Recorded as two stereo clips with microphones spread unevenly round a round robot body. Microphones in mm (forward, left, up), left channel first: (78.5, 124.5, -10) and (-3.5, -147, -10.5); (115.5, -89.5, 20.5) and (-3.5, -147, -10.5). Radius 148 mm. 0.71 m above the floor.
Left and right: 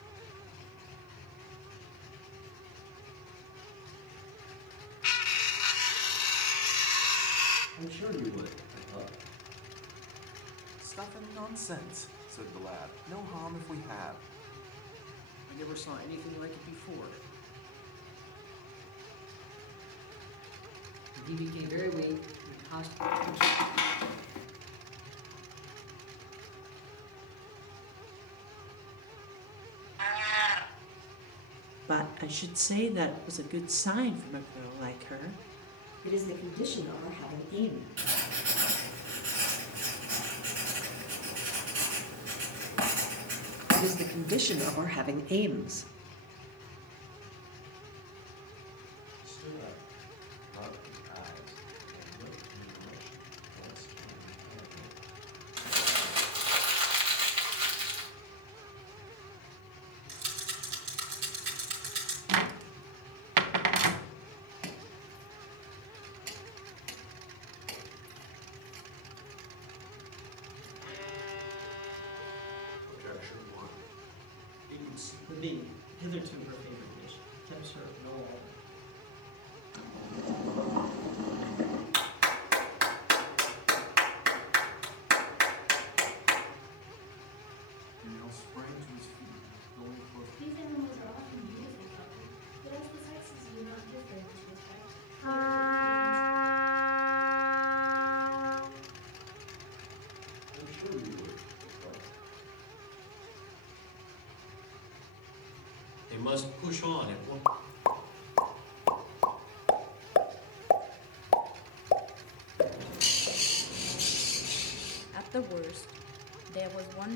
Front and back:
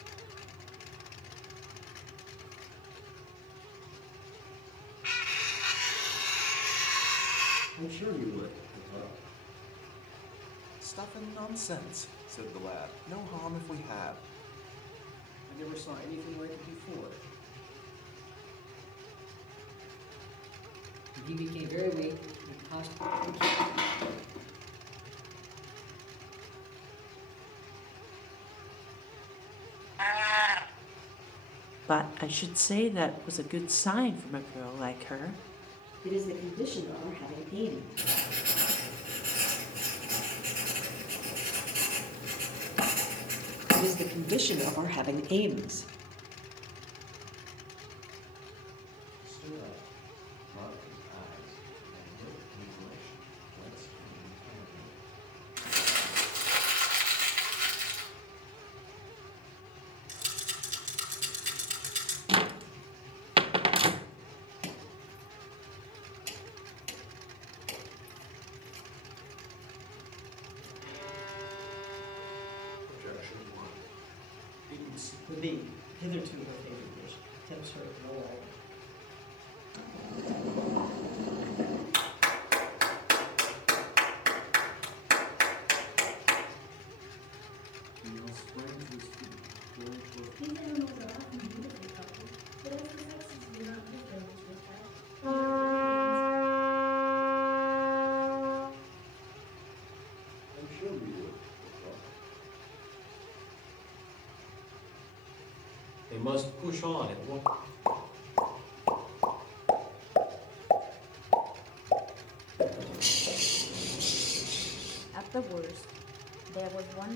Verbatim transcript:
I'm sure you would, Pippa. Stuff and nonsense, said the lad. No harm if we have. I never saw anything like it before. He became very weak and constantly. But I should say that was a good sign from a girl like her. It is the condition of our having aim. It is the condition of our having aims. The bee, hitherto her favorite dish, tempts her no longer. Neil sprang to his feet, going toward. These animals are often beautifully coupled, but as the sexes do not differ in this respect, I'm sure you would. They must push on at once. At the worst, there was one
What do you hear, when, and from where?
5.0 s cutlery clinking: 115° left, 0.6 m
7.8 s a man speaking: 175° right, 3.5 m
10.8 s a man speaking: 25° right, 1.4 m
15.5 s a man speaking: 65° left, 1.2 m
21.1 s a man speaking: 155° right, 1.9 m
23.0 s a squeak: 95° left, 0.6 m
30.0 s a cat meowing: 75° right, 1.2 m
31.9 s a woman speaking: 60° right, 0.8 m
36.0 s a man speaking: 115° left, 6 m
38.0 s writing: 160° right, 4.5 m
43.8 s a man speaking: 165° right, 1.0 m
49.2 s a man speaking: 145° left, 4 m
55.6 s crumpling: straight behind, 2.5 m
60.1 s a rattle: 135° right, 4.5 m
62.3 s a cupboard door: 95° right, 0.6 m
64.6 s chopping: 120° right, 3 m
70.8 s a violin: 170° left, 4 m
72.9 s a man speaking: 165° right, 4.5 m
75.3 s a man speaking: 145° right, 3.5 m
79.7 s boiling: 155° right, 4.5 m
81.9 s a clap: 165° right, 3.5 m
88.0 s a man speaking: 165° left, 6 m
90.4 s a woman speaking: 145° left, 6 m
95.2 s a trumpet: 115° left, 3.5 m
100.5 s a man speaking: 155° left, 5.5 m
106.1 s a man speaking: 120° left, 2 m
107.5 s a pop: 65° left, 0.9 m
112.6 s a bird: 120° left, 6.5 m
115.1 s a woman speaking: 100° left, 0.6 m